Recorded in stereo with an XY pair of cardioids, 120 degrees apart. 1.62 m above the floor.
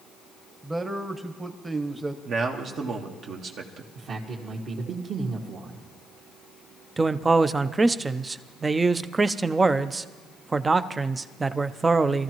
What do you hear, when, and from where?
0.6 s a man speaking: 10° right, 1.2 m
2.2 s a man speaking: 55° right, 1.5 m
4.0 s a man speaking: 50° right, 1.9 m
7.0 s a man speaking: 20° right, 0.6 m